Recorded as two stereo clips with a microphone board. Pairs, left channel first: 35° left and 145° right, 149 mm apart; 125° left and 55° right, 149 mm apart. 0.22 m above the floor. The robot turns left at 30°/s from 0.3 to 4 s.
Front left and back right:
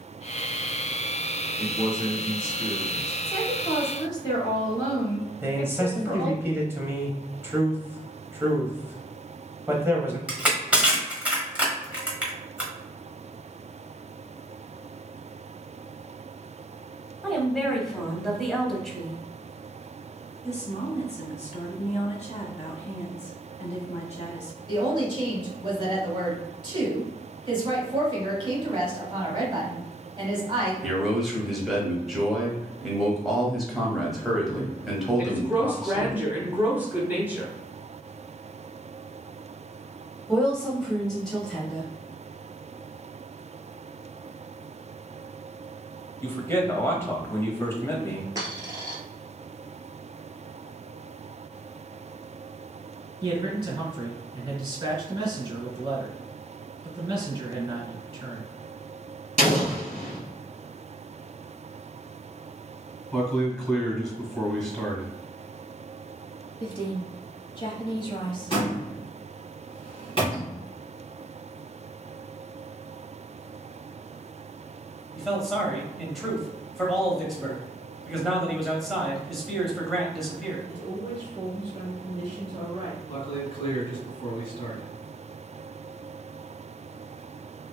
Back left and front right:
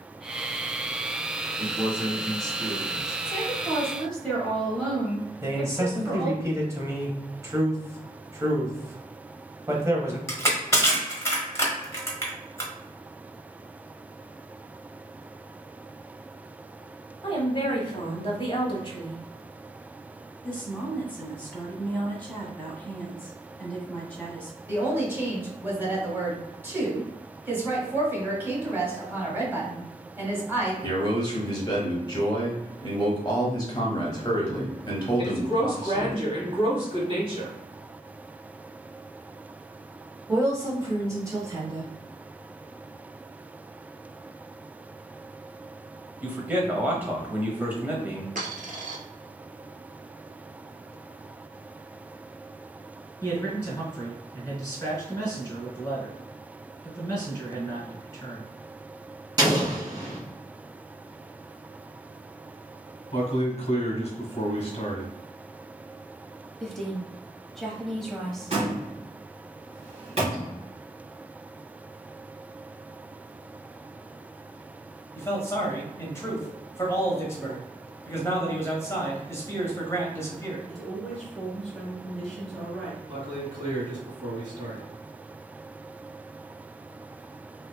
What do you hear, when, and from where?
1.6 s a man speaking: 75° left, 1.6 m; by 3.1 s 25° left, 1.6 m
3.2 s a woman speaking: 70° left, 1.3 m; by 6.4 s 45° left, 1.3 m
5.4 s a man speaking: 95° right, 1.0 m
10.3 s crushing: 150° left, 1.2 m
17.2 s a woman speaking: 120° left, 1.1 m
20.4 s a woman speaking: 45° left, 1.7 m
24.7 s a woman speaking: 120° right, 1.6 m
30.8 s a man speaking: 125° left, 1.3 m
35.2 s a woman speaking: 75° right, 1.5 m
40.3 s a woman speaking: 45° right, 1.5 m
46.2 s a man speaking: straight ahead, 1.0 m
48.4 s a dropped coin: 80° right, 1.2 m
53.2 s a man speaking: 175° right, 1.5 m
59.4 s an explosion: 5° left, 1.3 m
63.1 s a man speaking: 120° left, 1.5 m
66.6 s a woman speaking: 40° left, 1.1 m
68.5 s a door slam: 15° right, 1.9 m
75.2 s a man speaking: 120° left, 1.0 m
80.7 s a woman speaking: 145° right, 1.8 m
83.1 s a man speaking: 5° right, 1.7 m